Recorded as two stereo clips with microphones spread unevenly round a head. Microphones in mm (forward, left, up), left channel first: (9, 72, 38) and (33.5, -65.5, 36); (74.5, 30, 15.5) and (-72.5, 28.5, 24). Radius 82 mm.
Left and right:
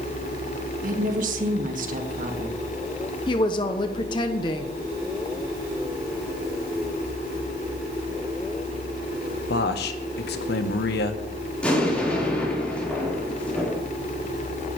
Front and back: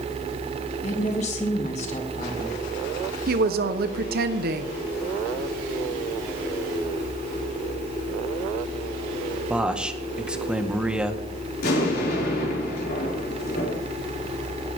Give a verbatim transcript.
I'd never seen my stepfather. He was only pretending. Bosch, exclaimed Maria.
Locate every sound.
0.8 s a woman speaking: 50° right, 2.5 m
3.3 s a woman speaking: 160° left, 1.0 m
9.5 s a man speaking: 95° left, 1.6 m
11.6 s an explosion: 20° left, 5.5 m